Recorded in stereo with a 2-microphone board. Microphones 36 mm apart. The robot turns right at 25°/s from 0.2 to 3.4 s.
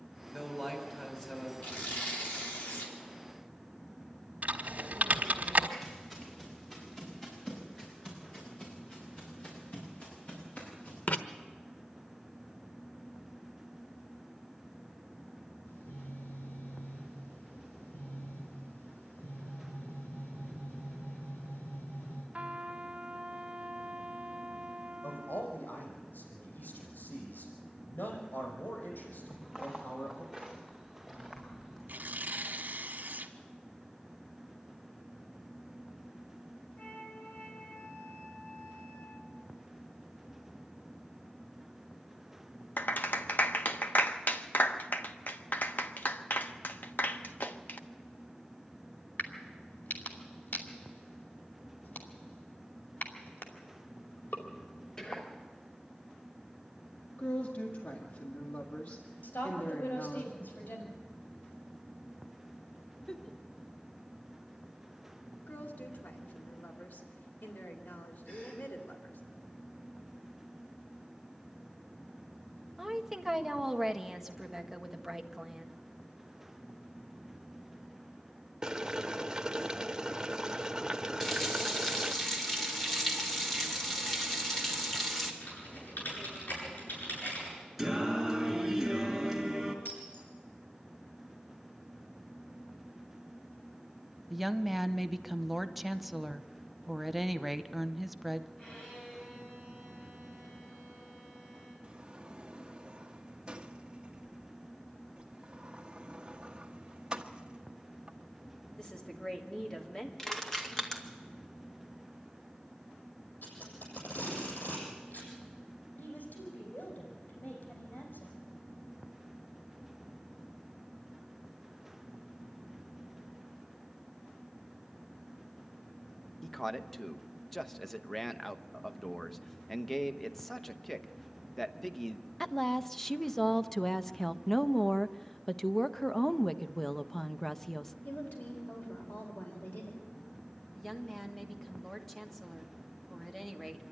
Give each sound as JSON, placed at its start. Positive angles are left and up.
{"t": 0.3, "sound": "a man speaking", "azimuth_deg": 0, "distance_m": 5.5}
{"t": 1.6, "sound": "tearing paper", "azimuth_deg": 50, "distance_m": 3.0}
{"t": 4.4, "sound": "typing on a keyboard", "side_deg": -45, "distance_m": 1.4}
{"t": 5.8, "sound": "footsteps", "side_deg": 15, "distance_m": 10.0}
{"t": 11.1, "sound": "writing", "side_deg": 55, "distance_m": 1.2}
{"t": 15.7, "sound": "a phone buzzing", "side_deg": 85, "distance_m": 7.0}
{"t": 22.3, "sound": "a trumpet", "side_deg": -30, "distance_m": 1.5}
{"t": 25.0, "sound": "a man speaking", "side_deg": 65, "distance_m": 5.5}
{"t": 29.2, "sound": "footsteps", "side_deg": 20, "distance_m": 4.5}
{"t": 31.9, "sound": "tearing paper", "side_deg": -65, "distance_m": 1.1}
{"t": 36.8, "sound": "a flute", "side_deg": 65, "distance_m": 2.5}
{"t": 42.8, "sound": "a clap", "side_deg": 70, "distance_m": 1.0}
{"t": 49.2, "sound": "a crack", "side_deg": 80, "distance_m": 2.5}
{"t": 55.0, "sound": "whispering", "side_deg": 25, "distance_m": 1.0}
{"t": 57.2, "sound": "a woman speaking", "side_deg": 75, "distance_m": 2.0}
{"t": 59.2, "sound": "a woman speaking", "side_deg": 80, "distance_m": 6.0}
{"t": 63.1, "sound": "a giggle", "side_deg": 25, "distance_m": 1.0}
{"t": 65.5, "sound": "a woman speaking", "side_deg": 80, "distance_m": 3.0}
{"t": 68.3, "sound": "a gasp", "side_deg": 50, "distance_m": 4.5}
{"t": 72.8, "sound": "a woman speaking", "side_deg": -5, "distance_m": 1.5}
{"t": 78.6, "sound": "boiling", "side_deg": -20, "distance_m": 0.8}
{"t": 81.2, "sound": "a running tap", "side_deg": 15, "distance_m": 2.5}
{"t": 85.4, "sound": "typing on a keyboard", "side_deg": 80, "distance_m": 8.5}
{"t": 87.8, "sound": "singing", "side_deg": 0, "distance_m": 3.0}
{"t": 89.8, "sound": "breaking glass", "side_deg": 70, "distance_m": 6.5}
{"t": 94.3, "sound": "a woman speaking", "side_deg": -5, "distance_m": 0.8}
{"t": 98.6, "sound": "a violin", "side_deg": 40, "distance_m": 8.0}
{"t": 101.8, "sound": "a sliding door", "side_deg": -25, "distance_m": 1.2}
{"t": 108.8, "sound": "a woman speaking", "side_deg": 25, "distance_m": 2.5}
{"t": 110.2, "sound": "crushing", "side_deg": 20, "distance_m": 2.5}
{"t": 113.4, "sound": "tape being pulled", "side_deg": 85, "distance_m": 7.5}
{"t": 116.0, "sound": "a woman speaking", "side_deg": 65, "distance_m": 5.5}
{"t": 126.4, "sound": "a man speaking", "side_deg": 10, "distance_m": 0.9}
{"t": 132.4, "sound": "a woman speaking", "side_deg": 15, "distance_m": 0.6}
{"t": 138.1, "sound": "a woman speaking", "side_deg": 75, "distance_m": 4.0}
{"t": 140.8, "sound": "a woman speaking", "side_deg": 10, "distance_m": 1.8}